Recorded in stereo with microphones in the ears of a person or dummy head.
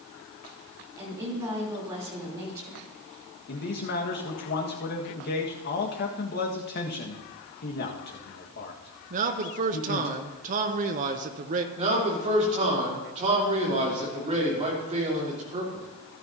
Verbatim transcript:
an invaluable blessing of nature. In these matters which once would have engaged all Captain Blood's attention, he now took them apart. Now for the first time, Tom realized that the raid Now for the first time, Tom realized that the raid might fail in its purpose.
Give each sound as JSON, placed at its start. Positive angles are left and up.
{"t": 1.0, "sound": "a woman speaking", "side_deg": -15, "distance_m": 3.5}
{"t": 3.5, "sound": "a man speaking", "side_deg": 55, "distance_m": 1.6}
{"t": 9.1, "sound": "a man speaking", "side_deg": -40, "distance_m": 0.6}
{"t": 11.8, "sound": "a man speaking", "side_deg": -30, "distance_m": 3.0}